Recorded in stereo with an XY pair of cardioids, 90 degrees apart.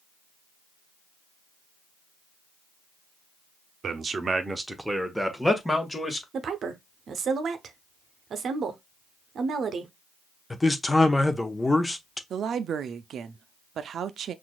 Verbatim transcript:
Then Sir Magnus declared that let Mountjoy... The piper, a silhouette, a symbol, a melody. At this time I had the worst... The library again, but how cha...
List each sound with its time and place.
3.8 s a man speaking: 55° right, 0.9 m; by 6.2 s 15° left, 1.9 m
6.3 s a woman speaking: 60° right, 0.8 m
10.5 s a man speaking: 15° left, 0.9 m
12.3 s a woman speaking: 65° right, 0.5 m